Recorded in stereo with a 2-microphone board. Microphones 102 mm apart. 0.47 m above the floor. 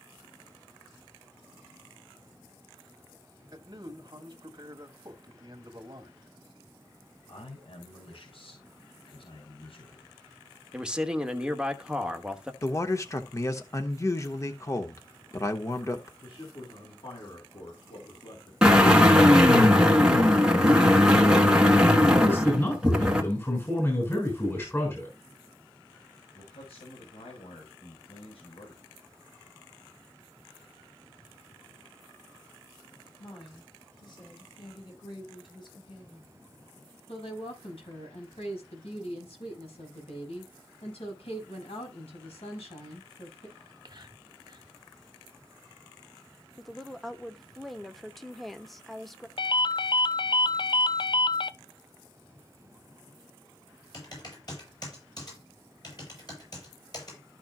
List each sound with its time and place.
3.5 s a man speaking: 40° right (ahead or behind), 2 m
7.3 s a man speaking: 60° left (ahead or behind), 4 m
10.7 s a man speaking: 10° right (ahead or behind), 1.2 m
12.6 s a man speaking: 30° left (ahead or behind), 1.0 m
16.2 s a man speaking: 50° left (ahead or behind), 3.5 m
18.6 s a drill: 5° right (ahead or behind), 2 m
22.2 s a man speaking: 25° left (ahead or behind), 3.5 m
26.4 s a man speaking: 75° left (ahead or behind), 4 m
33.2 s a woman speaking: 50° left (ahead or behind), 7.5 m
37.1 s a woman speaking: 75° left (ahead or behind), 5.5 m
43.6 s whispering: 45° right (ahead or behind), 1.4 m
46.6 s a woman speaking: centre (ahead or behind), 0.9 m
49.4 s a ringtone: 50° left (ahead or behind), 0.6 m
53.9 s typing on a keyboard: 40° left (ahead or behind), 7 m